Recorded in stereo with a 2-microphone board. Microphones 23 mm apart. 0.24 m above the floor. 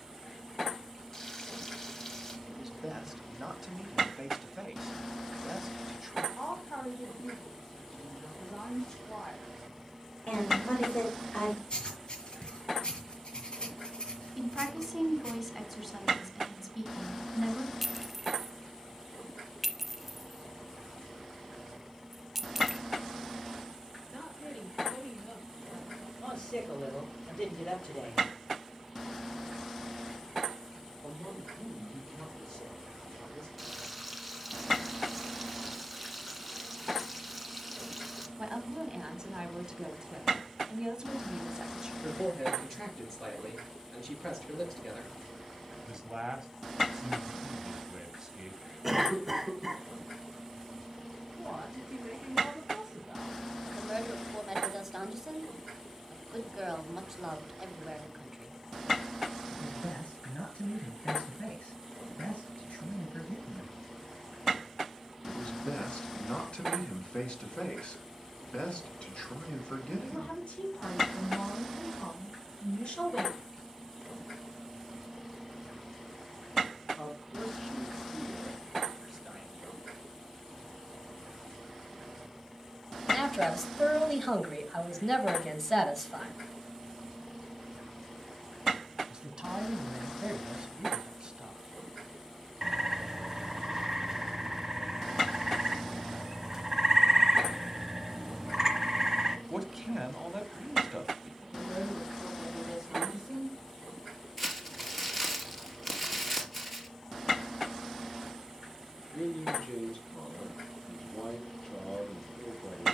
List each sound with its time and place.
1.1 s frying: 25° left (ahead or behind), 1.1 m
2.5 s a man speaking: 5° right (ahead or behind), 1.0 m
6.4 s a woman speaking: 30° left (ahead or behind), 1.5 m
10.3 s a woman speaking: 75° left (ahead or behind), 4.5 m
11.7 s writing: 50° left (ahead or behind), 2.0 m
14.4 s a woman speaking: 5° left (ahead or behind), 1.7 m
17.8 s a clink: 5° right (ahead or behind), 0.7 m
24.1 s a woman speaking: 55° left (ahead or behind), 3.5 m
26.2 s a man speaking: 35° left (ahead or behind), 5.5 m
31.0 s a man speaking: 30° left (ahead or behind), 6 m
33.6 s frying: centre (ahead or behind), 0.8 m
38.4 s a woman speaking: 35° right (ahead or behind), 1.1 m
42.0 s a man speaking: 15° left (ahead or behind), 4 m
45.9 s a man speaking: 25° right (ahead or behind), 1.7 m
48.8 s a cough: 5° right (ahead or behind), 1.7 m
51.4 s a woman speaking: 30° right (ahead or behind), 4 m
53.7 s a woman speaking: 10° right (ahead or behind), 1.2 m
59.5 s a man speaking: 70° left (ahead or behind), 5 m
65.3 s a man speaking: 60° left (ahead or behind), 2.5 m
70.0 s a woman speaking: 50° left (ahead or behind), 3 m
77.0 s a man speaking: 5° left (ahead or behind), 2 m
83.1 s a man speaking: 10° left (ahead or behind), 1.1 m
89.1 s a man speaking: 40° right (ahead or behind), 1.3 m
92.6 s a bird: 10° right (ahead or behind), 1.2 m
99.5 s a man speaking: 5° right (ahead or behind), 1.0 m
101.4 s a woman speaking: 15° right (ahead or behind), 2.5 m
104.4 s crumpling: 15° left (ahead or behind), 1.4 m
109.1 s a man speaking: 65° left (ahead or behind), 2.5 m